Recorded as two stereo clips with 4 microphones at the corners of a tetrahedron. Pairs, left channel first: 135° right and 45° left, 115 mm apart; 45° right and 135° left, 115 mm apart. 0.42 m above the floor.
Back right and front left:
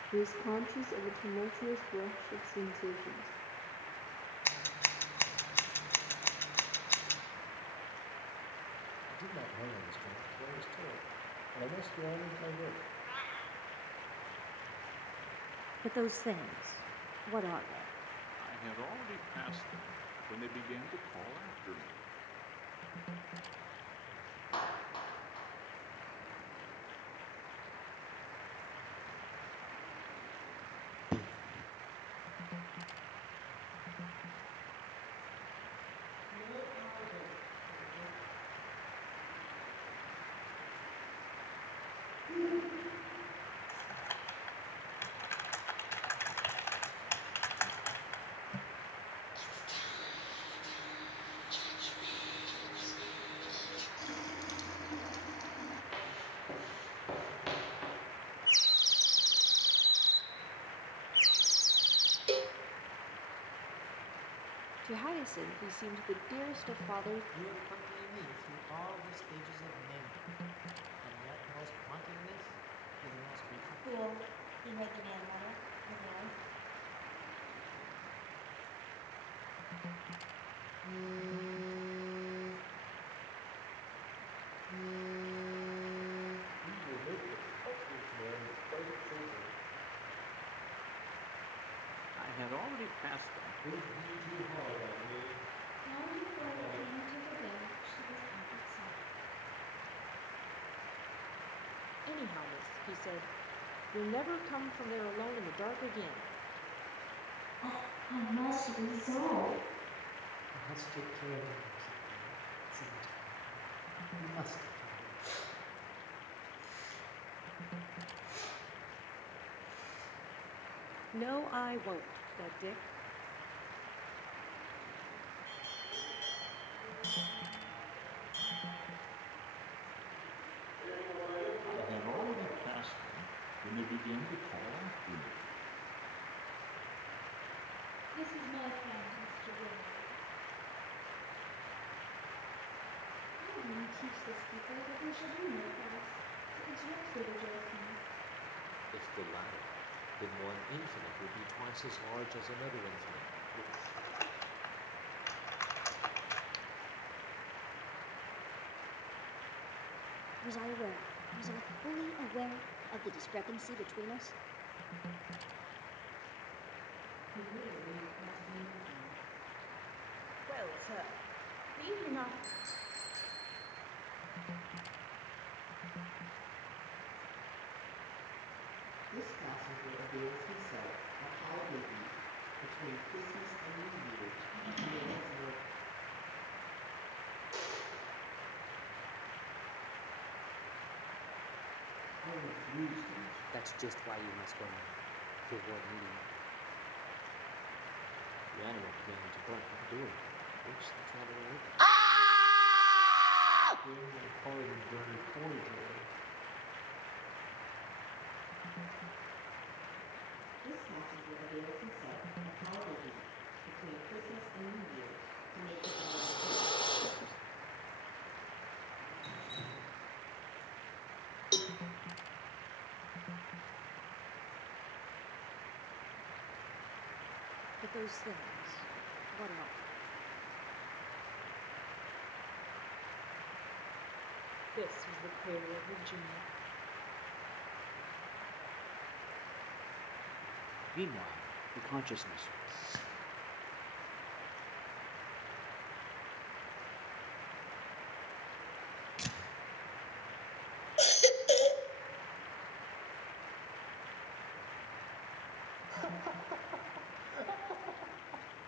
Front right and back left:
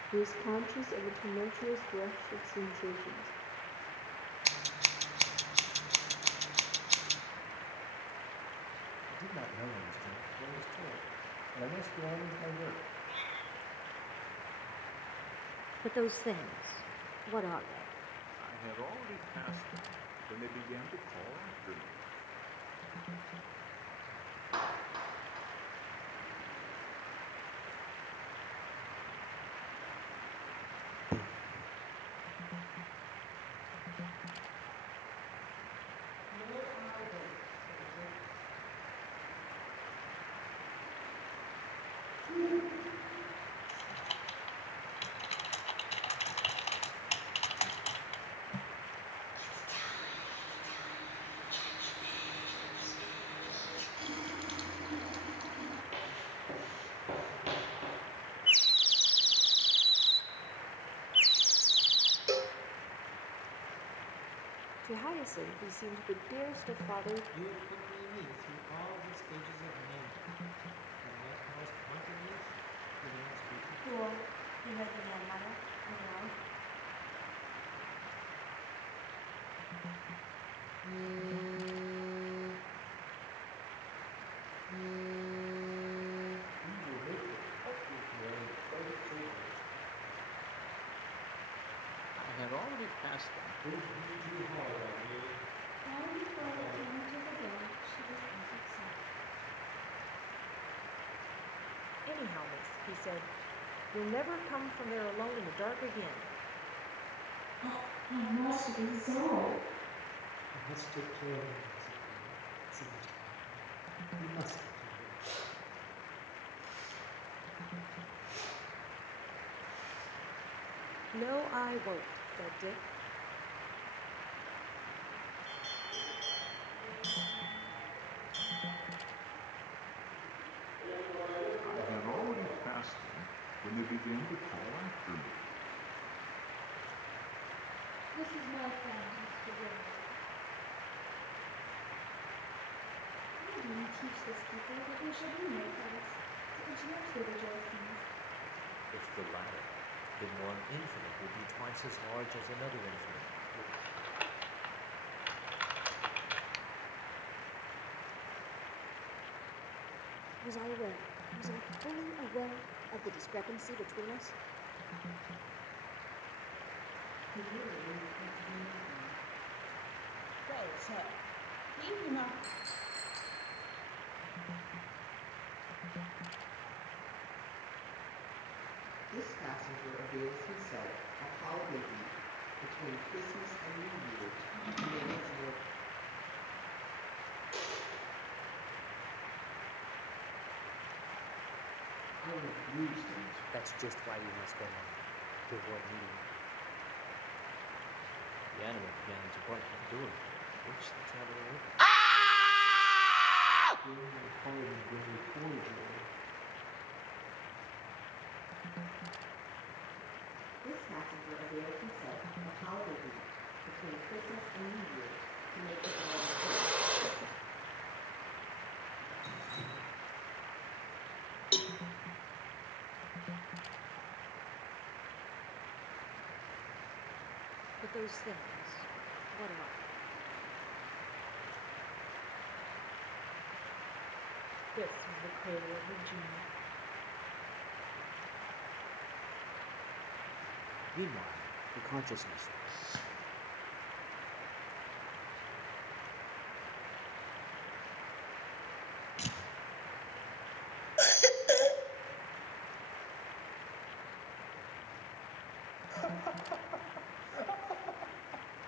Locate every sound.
0.1 s a woman speaking: 85° right, 1.1 m
4.5 s scissors: 155° left, 0.7 m
9.1 s a man speaking: 105° right, 2.5 m
13.1 s a cat meowing: 145° left, 1.8 m
15.8 s a woman speaking: 5° left, 0.7 m
18.4 s a man speaking: 145° left, 1.1 m
24.5 s a clap: straight behind, 3.5 m
31.1 s an explosion: 115° left, 0.7 m
36.3 s a woman speaking: 85° left, 9.5 m
42.3 s a shout: 105° left, 8 m
43.7 s typing on a keyboard: 65° right, 0.9 m
49.4 s whispering: 115° right, 1.7 m
54.0 s a running tap: 170° left, 2.5 m
55.9 s writing: 135° left, 9.5 m
58.5 s a bird: 75° right, 0.8 m
62.3 s a cowbell: 80° left, 0.7 m
64.8 s a woman speaking: 20° right, 1.0 m
67.3 s a man speaking: 45° right, 3.5 m
73.8 s a woman speaking: 25° left, 3 m
80.8 s a phone buzzing: 105° left, 5 m
86.6 s a man speaking: 155° left, 2.5 m
92.2 s a man speaking: 15° right, 1.0 m
93.6 s a man speaking: 160° left, 10 m
95.8 s a woman speaking: 170° right, 5 m
102.1 s a woman speaking: 105° right, 1.2 m
107.6 s a woman speaking: 165° left, 6 m
110.5 s a man speaking: 55° right, 5 m
115.2 s keys jangling: 160° left, 7 m
121.1 s a woman speaking: 170° left, 0.9 m
125.5 s a bell: 155° left, 8 m
131.6 s a man speaking: 15° left, 3 m
138.1 s a woman speaking: 75° left, 7.5 m
143.4 s a woman speaking: 95° left, 9.5 m
148.9 s a man speaking: 100° right, 1.8 m
153.7 s typing on a keyboard: 165° right, 1.1 m
156.5 s a finger snap: 135° right, 0.7 m
160.4 s a woman speaking: 55° right, 1.1 m
167.3 s a woman speaking: 70° left, 5 m
170.5 s a woman speaking: 25° right, 2.0 m
172.4 s a bicycle bell: 110° left, 5.5 m
179.1 s a woman speaking: 40° left, 6 m
184.5 s a drawer: 45° left, 2.5 m
187.5 s a dropped coin: 105° left, 9.5 m
192.2 s a man speaking: 25° left, 5.5 m
193.5 s a man speaking: 95° right, 1.1 m
198.5 s a man speaking: 35° left, 1.5 m
201.8 s a scream: 40° left, 0.8 m
203.8 s a man speaking: 145° left, 2.5 m
210.6 s a woman speaking: 35° left, 5 m
215.8 s a whoosh: 155° right, 0.7 m
219.2 s dripping: 160° right, 3.5 m
221.5 s a cowbell: 80° right, 0.7 m
227.8 s a woman speaking: 30° left, 0.8 m
234.8 s a woman speaking: 65° left, 1.5 m
240.9 s a man speaking: 120° left, 0.9 m
242.7 s a whoosh: 90° left, 2 m
249.2 s tearing paper: 50° right, 1.9 m
251.0 s a baby crying: 115° right, 0.6 m
255.9 s laughter: 5° left, 1.9 m